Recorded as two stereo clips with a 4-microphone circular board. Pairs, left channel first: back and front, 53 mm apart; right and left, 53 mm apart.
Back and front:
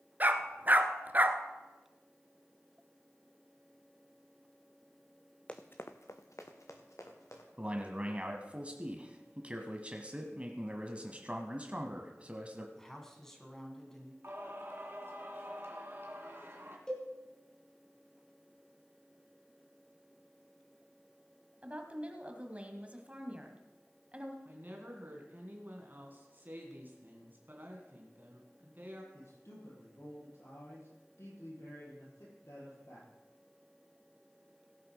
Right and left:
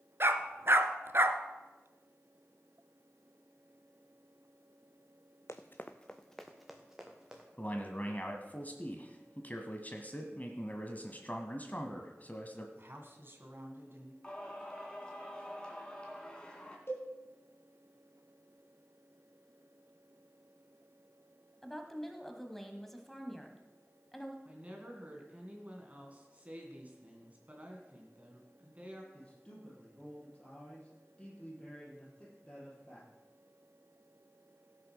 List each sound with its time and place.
0.2 s a dog barking: 55° left, 0.8 m
5.5 s running footsteps: 115° right, 1.0 m; by 7.5 s 165° left, 3 m
7.6 s a man speaking: 55° right, 1.3 m
12.8 s a man speaking: 100° left, 2.5 m
14.2 s singing: 20° right, 2.5 m
16.9 s a cowbell: 105° right, 3 m
21.6 s a woman speaking: 10° right, 1.4 m
24.4 s a woman speaking: 40° left, 2.5 m
29.1 s a man speaking: 160° right, 5 m